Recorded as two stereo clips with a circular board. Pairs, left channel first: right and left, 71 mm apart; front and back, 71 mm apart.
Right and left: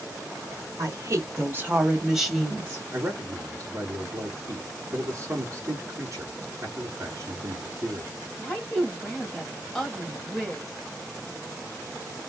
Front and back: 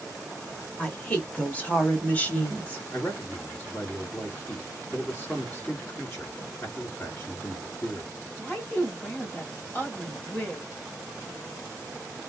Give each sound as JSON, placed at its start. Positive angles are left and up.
{"t": 0.8, "sound": "a woman speaking", "azimuth_deg": 65, "distance_m": 2.5}
{"t": 2.9, "sound": "a man speaking", "azimuth_deg": 55, "distance_m": 2.0}
{"t": 8.4, "sound": "a woman speaking", "azimuth_deg": -20, "distance_m": 1.6}